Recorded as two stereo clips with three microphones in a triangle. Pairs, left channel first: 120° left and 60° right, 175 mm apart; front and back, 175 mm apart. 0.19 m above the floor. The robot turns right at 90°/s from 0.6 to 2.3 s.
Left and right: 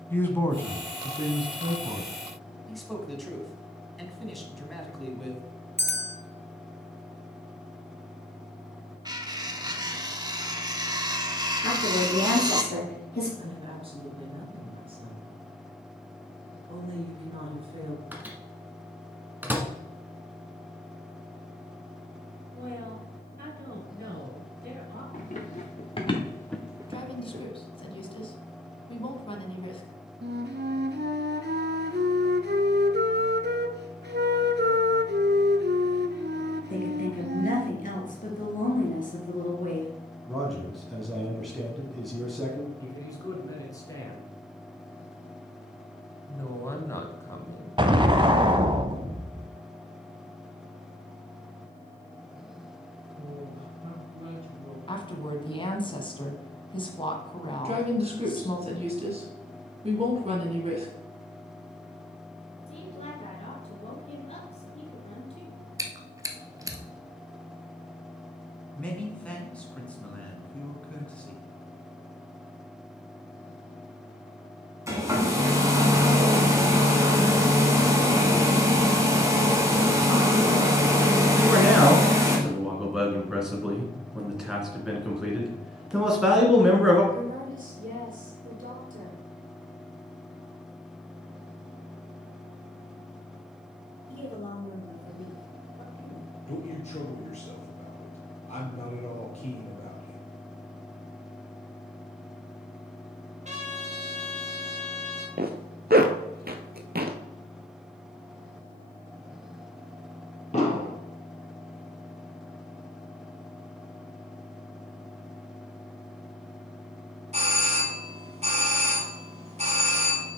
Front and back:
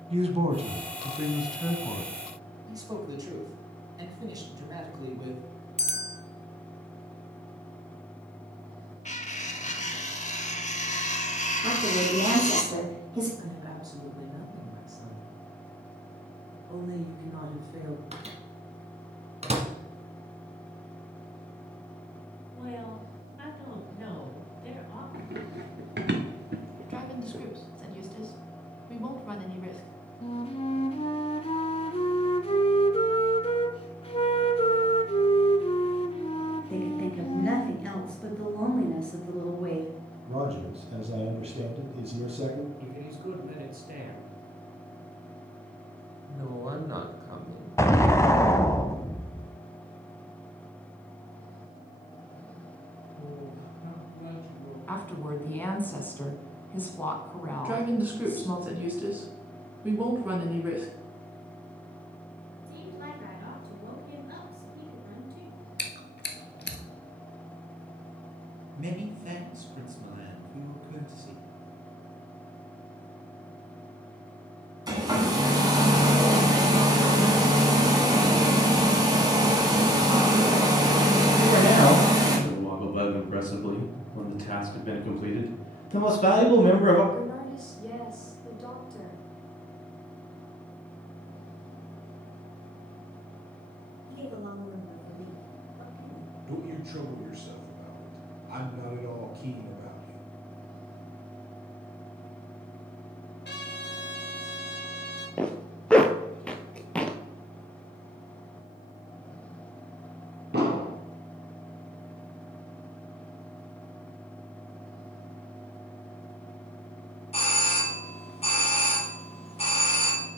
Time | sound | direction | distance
0.1 | a man speaking | 170° right | 1.2 m
2.7 | a man speaking | 150° right | 1.5 m
5.8 | a bell | 135° left | 0.7 m
9.1 | cutlery clinking | 5° right | 0.8 m
11.6 | a woman speaking | 115° left | 3 m
13.4 | a woman speaking | 115° right | 2.5 m
18.1 | a microwave | 135° right | 1.3 m
22.5 | a woman speaking | 80° right | 3.5 m
25.1 | running footsteps | 160° left | 2.5 m
26.9 | a woman speaking | 80° left | 1.3 m
30.2 | a flute | 60° right | 0.7 m
36.7 | a woman speaking | 85° left | 2.5 m
40.3 | a man speaking | 150° right | 1.3 m
42.8 | a man speaking | 175° right | 1.9 m
46.3 | a woman speaking | 160° left | 1.0 m
47.8 | an explosion | 55° right | 0.6 m
53.1 | a man speaking | 5° right | 3.5 m
54.9 | a woman speaking | 75° left | 1.5 m
57.6 | a woman speaking | 100° right | 2 m
62.7 | a woman speaking | 170° left | 3 m
65.8 | chewing | 10° left | 1.0 m
68.8 | a man speaking | 160° right | 1.9 m
74.9 | a hair dryer | 125° right | 1.7 m
81.4 | a man speaking | 25° left | 2.5 m
87.1 | a woman speaking | 85° right | 3 m
94.1 | a woman speaking | 175° left | 3.5 m
96.5 | a man speaking | 165° left | 3 m
103.5 | a trumpet | 10° right | 1.4 m
105.4 | a zipper | 85° right | 0.9 m
110.5 | an explosion | 170° left | 2.5 m
117.3 | a doorbell | 35° right | 1.9 m